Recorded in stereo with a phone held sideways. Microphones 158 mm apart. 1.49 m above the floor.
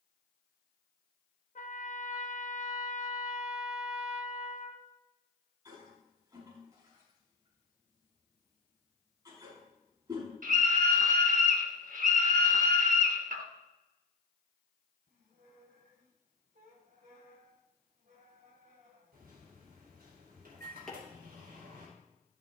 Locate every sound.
1.6 s a trumpet: 55° left (ahead or behind), 1.1 m
5.7 s a toilet flushing: 25° right (ahead or behind), 5.5 m
10.4 s a scream: 60° right (ahead or behind), 1.8 m
15.1 s a squeak: 65° right (ahead or behind), 2.5 m
19.1 s a microwave: 75° right (ahead or behind), 4 m
20.9 s chopping: centre (ahead or behind), 4.5 m